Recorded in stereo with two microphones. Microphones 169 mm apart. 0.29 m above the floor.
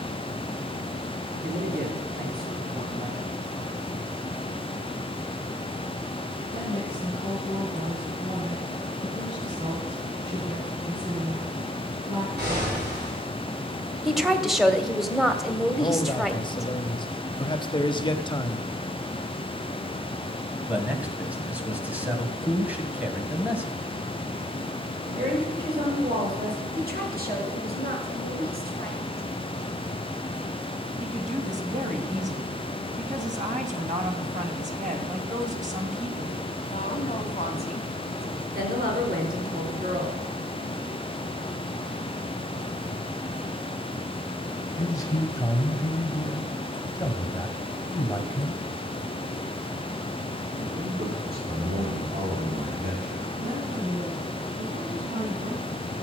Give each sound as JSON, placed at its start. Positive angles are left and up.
{"t": 1.3, "sound": "a man speaking", "side_deg": -65, "distance_m": 5.0}
{"t": 6.5, "sound": "a woman speaking", "side_deg": -30, "distance_m": 3.5}
{"t": 12.4, "sound": "an explosion", "side_deg": -80, "distance_m": 6.0}
{"t": 14.1, "sound": "a woman speaking", "side_deg": 0, "distance_m": 1.5}
{"t": 15.8, "sound": "a man speaking", "side_deg": 30, "distance_m": 1.0}
{"t": 20.7, "sound": "a man speaking", "side_deg": -10, "distance_m": 2.0}
{"t": 25.1, "sound": "a woman speaking", "side_deg": -60, "distance_m": 7.0}
{"t": 26.8, "sound": "a woman speaking", "side_deg": -65, "distance_m": 3.5}
{"t": 31.0, "sound": "a woman speaking", "side_deg": -45, "distance_m": 2.0}
{"t": 36.6, "sound": "a woman speaking", "side_deg": 40, "distance_m": 2.5}
{"t": 38.5, "sound": "a woman speaking", "side_deg": -60, "distance_m": 4.5}
{"t": 44.8, "sound": "a man speaking", "side_deg": 15, "distance_m": 1.6}
{"t": 50.6, "sound": "a man speaking", "side_deg": -65, "distance_m": 6.0}
{"t": 53.4, "sound": "a woman speaking", "side_deg": -55, "distance_m": 7.5}